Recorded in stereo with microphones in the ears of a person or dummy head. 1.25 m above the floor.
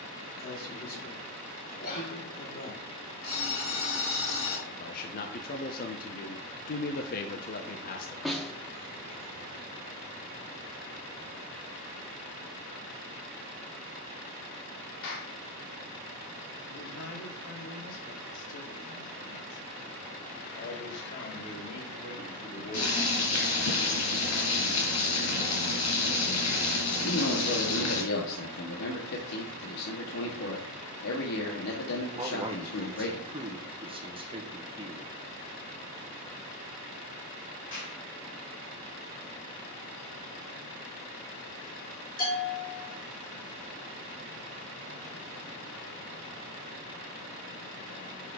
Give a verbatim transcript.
Also this way. Like that. It should not be troublesome to you. Do me the favor to let me pass the car. From November fifteenth to December twenty-fourth, every year an epidemic of shopping is being break.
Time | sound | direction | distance
0.4 | a man speaking | 45° left (ahead or behind) | 3 m
1.8 | whispering | 50° left (ahead or behind) | 3.5 m
3.2 | an alarm clock | 80° left | 6 m
4.7 | a man speaking | 45° left (ahead or behind) | 0.9 m
8.2 | a snare drum | 5° left (ahead or behind) | 1.1 m
15.0 | a clap | 85° left | 3 m
16.7 | a man speaking | 65° left (ahead or behind) | 3 m
20.6 | a man speaking | 60° left (ahead or behind) | 4.5 m
22.7 | boiling | 80° left | 5 m
27.0 | a man speaking | 80° left | 3 m
32.2 | a man speaking | 30° right (ahead or behind) | 1.2 m
37.7 | a clap | 60° left (ahead or behind) | 5.5 m
42.2 | a bell | 45° left (ahead or behind) | 5 m